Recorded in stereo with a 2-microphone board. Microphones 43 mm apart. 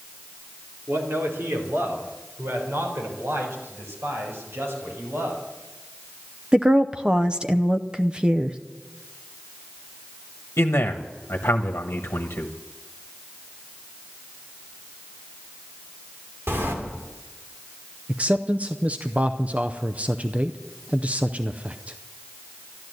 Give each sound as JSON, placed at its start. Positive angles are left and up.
{"t": 0.9, "sound": "a man speaking", "side_deg": -75, "distance_m": 2.5}
{"t": 6.5, "sound": "a woman speaking", "side_deg": -20, "distance_m": 0.6}
{"t": 10.6, "sound": "a man speaking", "side_deg": 65, "distance_m": 1.2}
{"t": 16.5, "sound": "a sliding door", "side_deg": -65, "distance_m": 2.5}
{"t": 18.1, "sound": "a man speaking", "side_deg": -30, "distance_m": 0.6}